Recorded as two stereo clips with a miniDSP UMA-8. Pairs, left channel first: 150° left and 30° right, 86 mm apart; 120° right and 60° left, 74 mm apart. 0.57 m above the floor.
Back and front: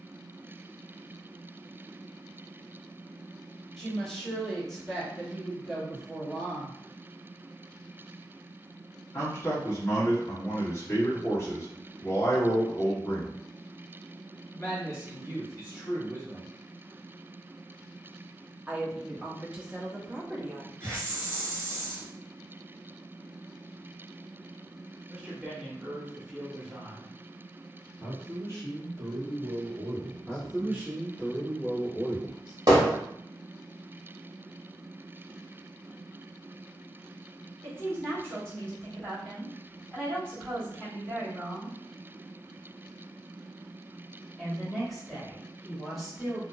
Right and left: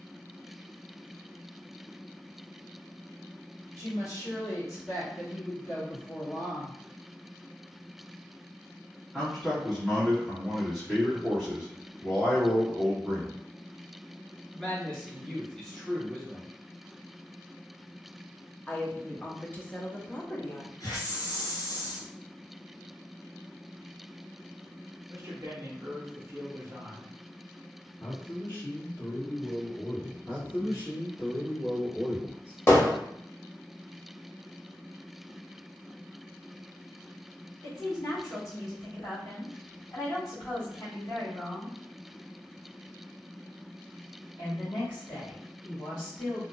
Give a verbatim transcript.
She must surely expect that he would go before long. Hopstock was mounted on one of his favorite horses, while I rode Old Grim. Madness in youth is true wisdom. I have even offered to settle the property on you. Mister Denyon urged the field was on. Have the machine thoroughly well oiled. Have the machine thoroughly well oiled. It seems natural to me to think about him, and I don't suppose it can be very wrong. And the next day, he was still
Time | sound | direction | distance
3.8 | a woman speaking | 130° right | 1.3 m
9.1 | a man speaking | 150° left | 1.3 m
14.5 | a man speaking | 165° left | 1.5 m
18.7 | a woman speaking | 90° right | 0.6 m
20.8 | a hiss | 90° right | 1.3 m
25.1 | a man speaking | 40° left | 0.8 m
28.0 | a man speaking | 75° right | 1.5 m
30.3 | a man speaking | 105° right | 1.6 m
32.7 | hammering | 70° right | 1.0 m
37.6 | a woman speaking | 135° right | 1.9 m
44.4 | a woman speaking | 120° right | 1.8 m